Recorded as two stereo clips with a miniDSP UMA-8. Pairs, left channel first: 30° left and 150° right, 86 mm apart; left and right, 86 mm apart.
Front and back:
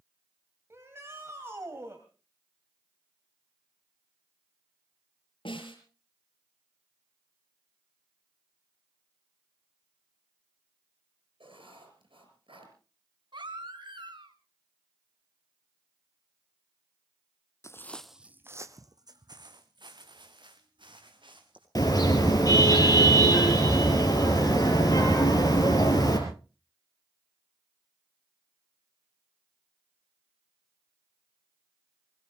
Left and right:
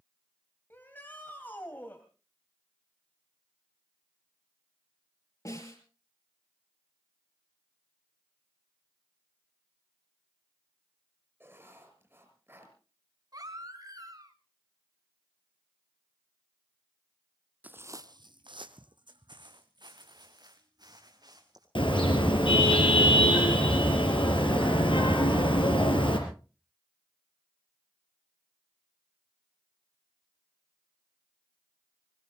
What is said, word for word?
No!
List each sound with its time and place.
0.7 s a shout: 155° left, 2.5 m
5.5 s a snare drum: 45° left, 6.5 m
11.4 s writing: 155° right, 6.5 m
13.3 s a baby crying: 130° right, 3 m
17.6 s footsteps: 20° right, 0.8 m; by 21.6 s 130° right, 4 m
21.8 s a car horn: 75° left, 5.5 m